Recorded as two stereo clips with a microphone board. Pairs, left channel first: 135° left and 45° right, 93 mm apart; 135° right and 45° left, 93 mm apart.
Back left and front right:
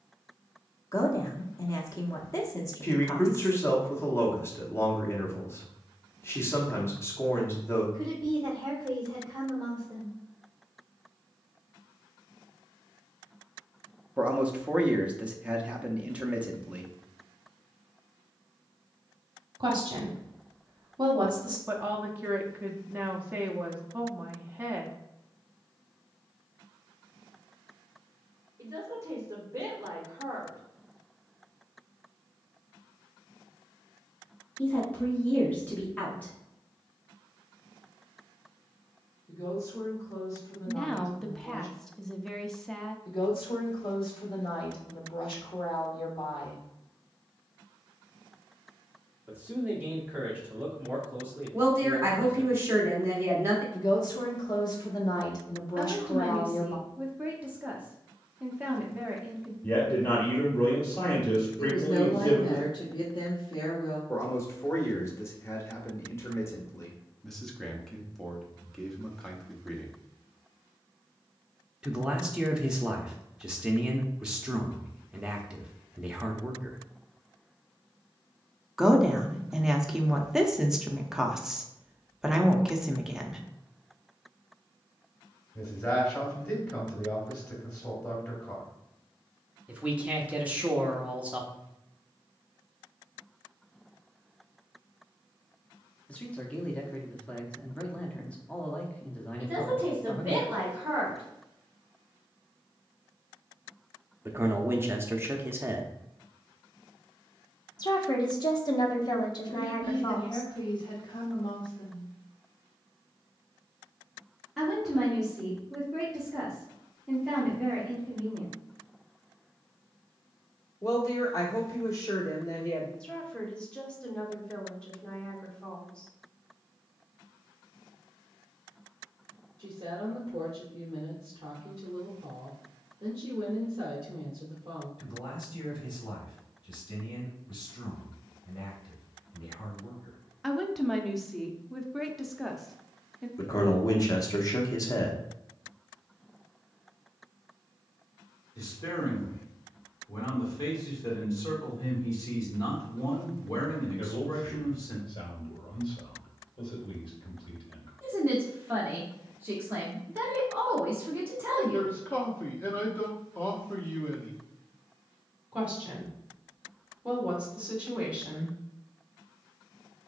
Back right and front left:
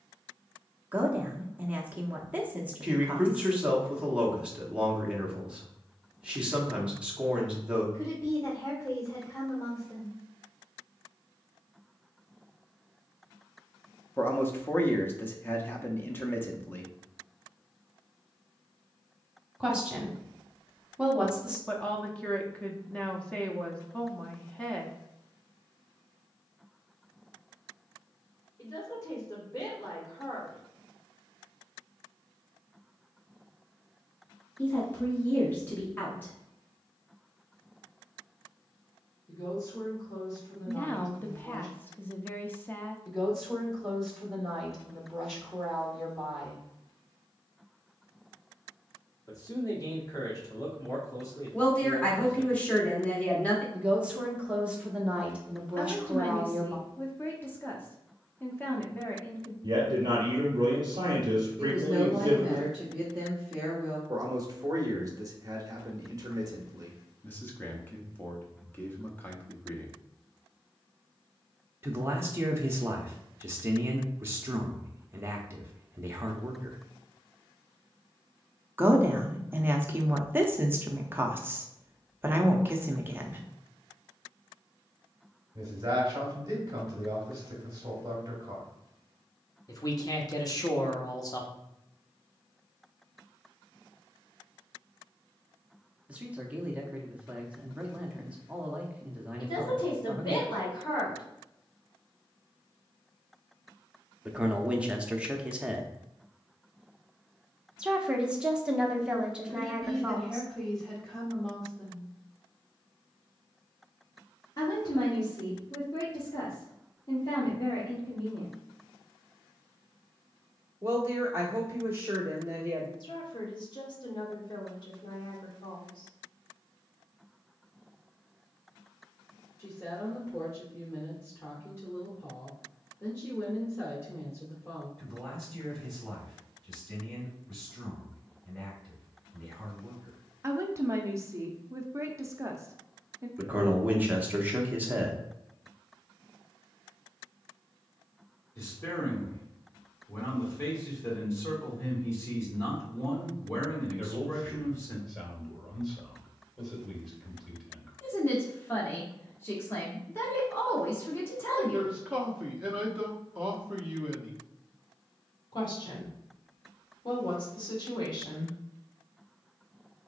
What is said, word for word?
Go down and ask him what this She instrument recruits costs. herself with a locust at longer intervals. She sometimes scorns those. Could it be that Heracles had come amongst them? For almost four years, this had happened intermittently. Question. Well, what's the... But all the curate could now say was, oh, my head. It doesn't taste a bit like her. He's had three years to be out. The goats were enclosed for the night. Now, the past is a very sad... The goats were enclosed for the night in the brush corral nearby. But soon they gained courage to look more closely. Well, dear, I hope you assured him that he had nothing... The goats were enclosed for the night in the brush corral nearby. With great disgust, and found it very inconvenient. Yet did not even brilliant scientists frequently exhibit... It was no light matter to bid them farewell. For almost four years, this had happened intermittently. Missus Grant came forward and gave him a kindly greeting. To the last year of his life, Justinian was strong and active and a hard worker. Go down and ask him what this instrument costs, but I won't kiss him again. Missus Ashton did come to the office to consult Doctor Carr. If we can't get ashore, all's up. The streets are gaily decorated with flags and bright lanterns, all alike in design and color. It doesn't taste a bit like her. But Colonel Winchester shook his head. Stratford is just another village of Niagara Falls. Heracles had come amongst them. I went to my new seat with great disgust and found it very inconvenient. Well, dear, I hope you assured him that he had... Stratford is just another village of Niagara Falls. She sat on the porch a few minutes talking to little Paul. Then she went inside to answer the phone. In the last year of his life, Justinian was strong and active and a hard worker. I went to my new seat with great disgust. But Colonel Winchester shook his head. Despairingly, when on the faces that encircle him he sees not one wearing an expression of sin. Sound or unsound was at least complete and... Isn't it funny, she exclaimed, that I always forget to tell you. There's coffee, and I don't offer you any. Question. Well, what's the situation?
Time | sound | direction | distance
0.9 | a woman speaking | 110° left | 0.8 m
2.8 | a man speaking | 110° left | 1.0 m
7.9 | a woman speaking | 85° right | 1.5 m
14.2 | a man speaking | 105° right | 0.6 m
19.6 | a woman speaking | 35° right | 0.9 m
21.7 | a woman speaking | 80° right | 0.6 m
28.6 | a woman speaking | 95° right | 1.8 m
34.6 | a woman speaking | 175° right | 1.2 m
39.3 | a woman speaking | straight behind | 1.7 m
40.7 | a woman speaking | 150° right | 0.6 m
43.0 | a woman speaking | 135° left | 1.4 m
49.3 | a man speaking | 105° right | 1.6 m
51.5 | a woman speaking | 75° right | 1.2 m
53.7 | a woman speaking | 120° left | 1.2 m
55.8 | a woman speaking | 100° right | 1.1 m
59.6 | a man speaking | 70° left | 1.3 m
61.6 | a woman speaking | 130° left | 1.2 m
64.1 | a man speaking | 85° left | 1.0 m
67.2 | a man speaking | 145° right | 0.8 m
71.8 | a man speaking | 25° left | 0.6 m
78.8 | a woman speaking | 35° left | 0.6 m
85.5 | a man speaking | 85° left | 1.6 m
89.7 | a man speaking | 115° right | 0.8 m
96.1 | a man speaking | 90° left | 0.8 m
99.4 | a woman speaking | 110° right | 2.5 m
104.2 | a man speaking | 20° right | 0.6 m
107.8 | a woman speaking | 125° left | 0.8 m
109.5 | a woman speaking | 140° left | 1.3 m
114.6 | a woman speaking | 135° right | 1.4 m
120.8 | a woman speaking | 100° left | 1.3 m
123.0 | a woman speaking | 145° right | 1.2 m
129.6 | a woman speaking | 80° right | 1.4 m
135.0 | a man speaking | 145° left | 2 m
140.4 | a woman speaking | 45° left | 0.6 m
143.4 | a man speaking | 110° left | 0.8 m
148.6 | a man speaking | 170° left | 2 m
154.0 | a man speaking | 135° left | 1.6 m
158.0 | a woman speaking | 95° right | 1.4 m
161.7 | a man speaking | 105° left | 0.9 m
165.5 | a woman speaking | 120° right | 1.7 m